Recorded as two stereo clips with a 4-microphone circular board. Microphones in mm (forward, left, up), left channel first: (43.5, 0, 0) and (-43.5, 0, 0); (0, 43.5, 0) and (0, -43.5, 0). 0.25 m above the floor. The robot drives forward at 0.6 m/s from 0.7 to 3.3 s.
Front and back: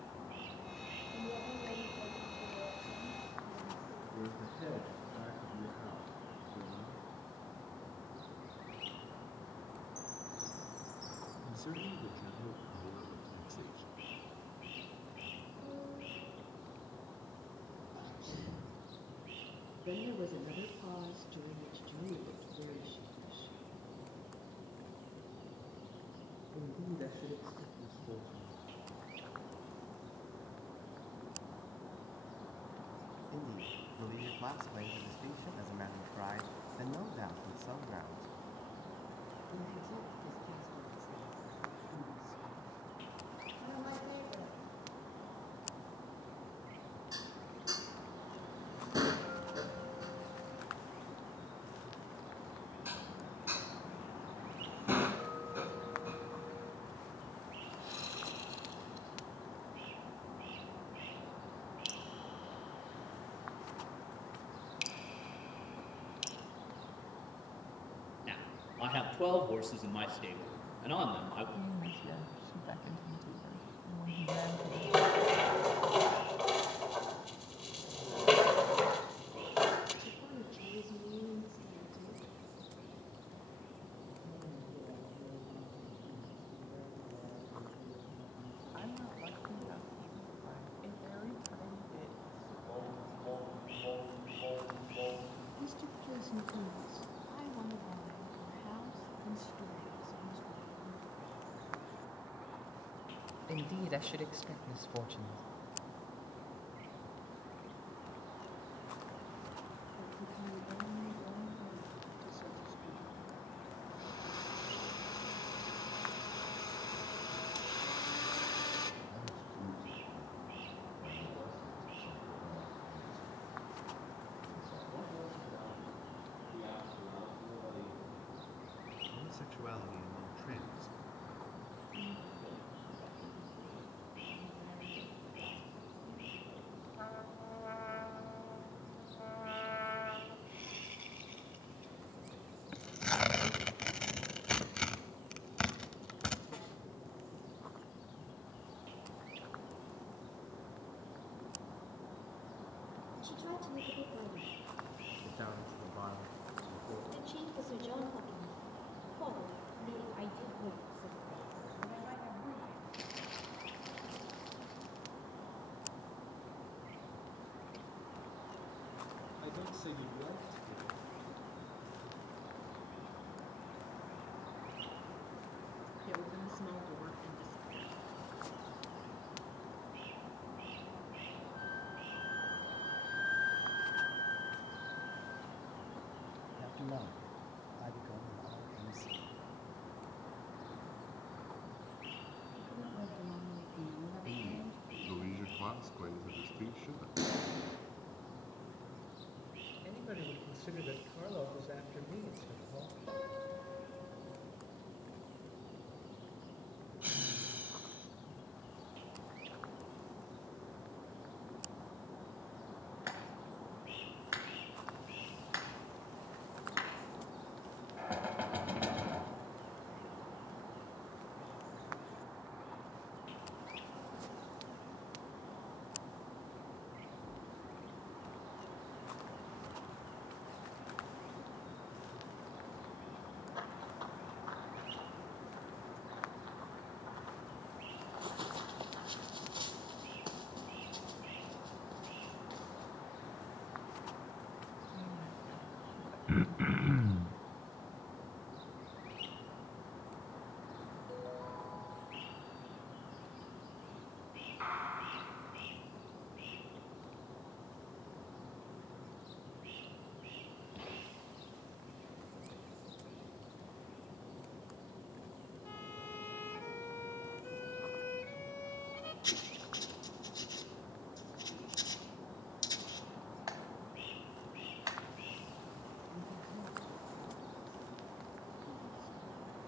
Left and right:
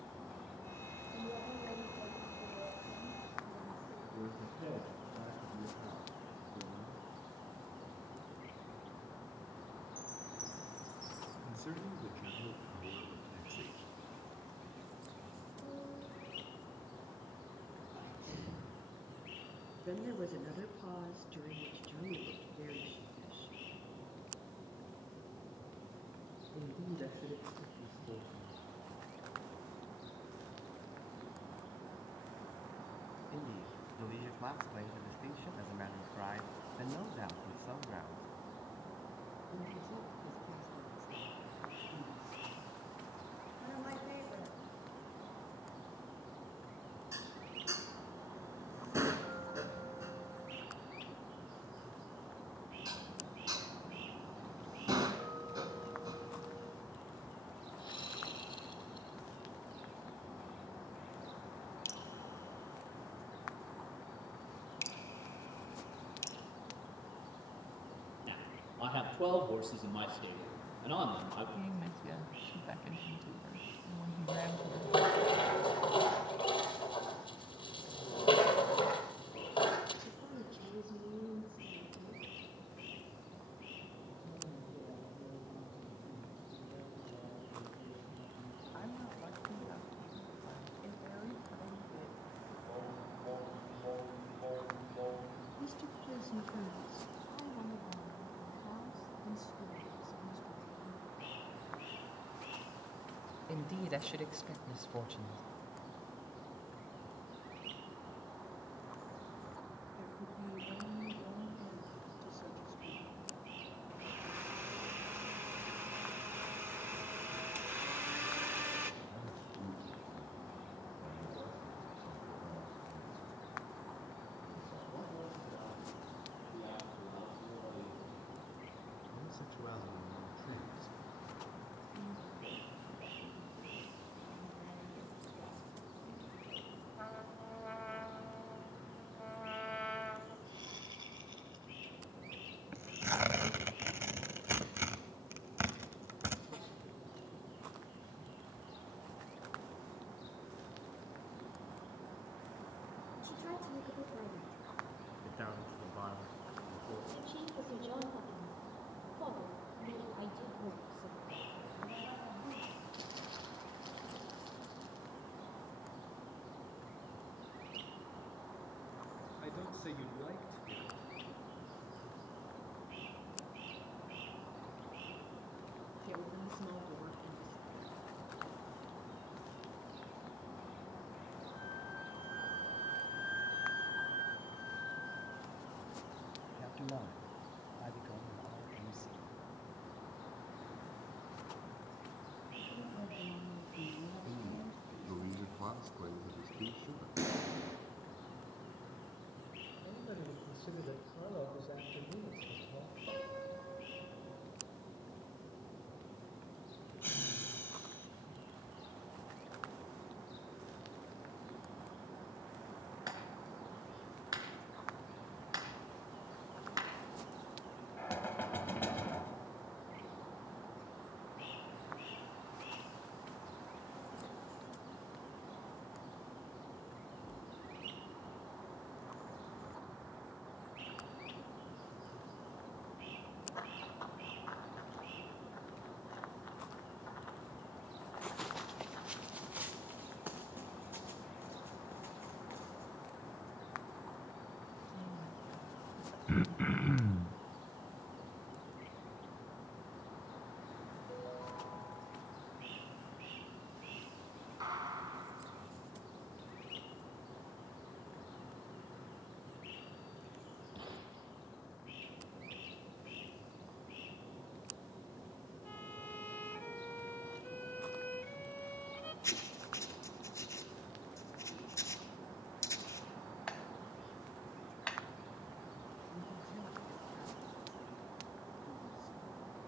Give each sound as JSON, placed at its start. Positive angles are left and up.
{"t": 1.1, "sound": "a woman speaking", "azimuth_deg": -135, "distance_m": 5.0}
{"t": 4.1, "sound": "a man speaking", "azimuth_deg": -105, "distance_m": 3.5}
{"t": 10.0, "sound": "a chime", "azimuth_deg": -100, "distance_m": 4.0}
{"t": 11.4, "sound": "a man speaking", "azimuth_deg": -35, "distance_m": 3.0}
{"t": 15.6, "sound": "a piano", "azimuth_deg": 140, "distance_m": 9.0}
{"t": 17.9, "sound": "a sneeze", "azimuth_deg": -155, "distance_m": 7.5}
{"t": 19.9, "sound": "a woman speaking", "azimuth_deg": -165, "distance_m": 3.5}
{"t": 26.6, "sound": "a man speaking", "azimuth_deg": -140, "distance_m": 3.0}
{"t": 33.3, "sound": "a man speaking", "azimuth_deg": -150, "distance_m": 1.4}
{"t": 39.5, "sound": "a man speaking", "azimuth_deg": -135, "distance_m": 7.5}
{"t": 43.6, "sound": "a woman speaking", "azimuth_deg": -150, "distance_m": 5.0}
{"t": 47.1, "sound": "dishes clattering", "azimuth_deg": -145, "distance_m": 1.9}
{"t": 52.9, "sound": "dishes clattering", "azimuth_deg": -120, "distance_m": 1.9}
{"t": 57.8, "sound": "a whoosh", "azimuth_deg": 120, "distance_m": 7.0}
{"t": 61.9, "sound": "dripping", "azimuth_deg": 105, "distance_m": 1.5}
{"t": 68.3, "sound": "a man speaking", "azimuth_deg": -95, "distance_m": 5.0}
{"t": 71.5, "sound": "a woman speaking", "azimuth_deg": -5, "distance_m": 1.2}
{"t": 74.3, "sound": "a rattle", "azimuth_deg": 95, "distance_m": 4.0}
{"t": 80.0, "sound": "a woman speaking", "azimuth_deg": -105, "distance_m": 6.0}
{"t": 84.2, "sound": "a man speaking", "azimuth_deg": -170, "distance_m": 8.0}
{"t": 88.7, "sound": "a woman speaking", "azimuth_deg": 135, "distance_m": 1.5}
{"t": 90.8, "sound": "a woman speaking", "azimuth_deg": -85, "distance_m": 1.6}
{"t": 92.7, "sound": "singing", "azimuth_deg": -80, "distance_m": 7.0}
{"t": 95.6, "sound": "a woman speaking", "azimuth_deg": 165, "distance_m": 3.0}
{"t": 97.3, "sound": "a woman speaking", "azimuth_deg": 80, "distance_m": 2.0}
{"t": 103.5, "sound": "a man speaking", "azimuth_deg": -145, "distance_m": 0.9}
{"t": 110.0, "sound": "a woman speaking", "azimuth_deg": -45, "distance_m": 4.0}
{"t": 113.9, "sound": "a blender", "azimuth_deg": -30, "distance_m": 1.7}
{"t": 119.0, "sound": "a man speaking", "azimuth_deg": -135, "distance_m": 7.0}
{"t": 124.9, "sound": "a man speaking", "azimuth_deg": 135, "distance_m": 9.5}
{"t": 129.1, "sound": "a man speaking", "azimuth_deg": 85, "distance_m": 3.0}
{"t": 131.9, "sound": "a woman speaking", "azimuth_deg": 160, "distance_m": 8.5}
{"t": 137.0, "sound": "a trumpet", "azimuth_deg": 20, "distance_m": 1.6}
{"t": 140.5, "sound": "a whoosh", "azimuth_deg": -115, "distance_m": 4.5}
{"t": 142.7, "sound": "tearing paper", "azimuth_deg": -70, "distance_m": 0.9}
{"t": 146.5, "sound": "a snare drum", "azimuth_deg": -80, "distance_m": 6.0}
{"t": 153.2, "sound": "a woman speaking", "azimuth_deg": -150, "distance_m": 4.0}
{"t": 155.2, "sound": "a man speaking", "azimuth_deg": -155, "distance_m": 3.0}
{"t": 157.1, "sound": "a woman speaking", "azimuth_deg": -90, "distance_m": 7.5}
{"t": 160.2, "sound": "a woman speaking", "azimuth_deg": -115, "distance_m": 6.0}
{"t": 162.9, "sound": "crumpling", "azimuth_deg": -85, "distance_m": 2.5}
{"t": 169.4, "sound": "a man speaking", "azimuth_deg": 160, "distance_m": 4.0}
{"t": 176.1, "sound": "a woman speaking", "azimuth_deg": -95, "distance_m": 4.0}
{"t": 181.5, "sound": "a flute", "azimuth_deg": -160, "distance_m": 4.0}
{"t": 186.6, "sound": "a man speaking", "azimuth_deg": 165, "distance_m": 1.3}
{"t": 192.6, "sound": "a woman speaking", "azimuth_deg": 110, "distance_m": 2.0}
{"t": 194.2, "sound": "a man speaking", "azimuth_deg": -95, "distance_m": 2.0}
{"t": 197.2, "sound": "a pop", "azimuth_deg": -140, "distance_m": 4.5}
{"t": 199.8, "sound": "a man speaking", "azimuth_deg": 95, "distance_m": 4.0}
{"t": 203.1, "sound": "a piano", "azimuth_deg": -100, "distance_m": 7.5}
{"t": 207.0, "sound": "laughter", "azimuth_deg": 130, "distance_m": 1.2}
{"t": 213.1, "sound": "a clap", "azimuth_deg": -125, "distance_m": 3.0}
{"t": 218.0, "sound": "knocking", "azimuth_deg": 130, "distance_m": 1.3}
{"t": 227.2, "sound": "a splash", "azimuth_deg": 115, "distance_m": 5.0}
{"t": 233.6, "sound": "running footsteps", "azimuth_deg": 145, "distance_m": 3.0}
{"t": 238.2, "sound": "running footsteps", "azimuth_deg": 165, "distance_m": 0.7}
{"t": 244.9, "sound": "a woman speaking", "azimuth_deg": 70, "distance_m": 1.4}
{"t": 246.3, "sound": "throat clearing", "azimuth_deg": 135, "distance_m": 0.5}
{"t": 251.1, "sound": "a ringtone", "azimuth_deg": 145, "distance_m": 4.0}
{"t": 254.6, "sound": "a gunshot", "azimuth_deg": -120, "distance_m": 1.5}
{"t": 260.8, "sound": "a gunshot", "azimuth_deg": -110, "distance_m": 4.0}
{"t": 265.6, "sound": "a violin", "azimuth_deg": 40, "distance_m": 0.9}
{"t": 269.2, "sound": "writing", "azimuth_deg": 35, "distance_m": 1.5}
{"t": 273.5, "sound": "a clap", "azimuth_deg": 160, "distance_m": 1.4}
{"t": 276.1, "sound": "a man speaking", "azimuth_deg": -175, "distance_m": 4.0}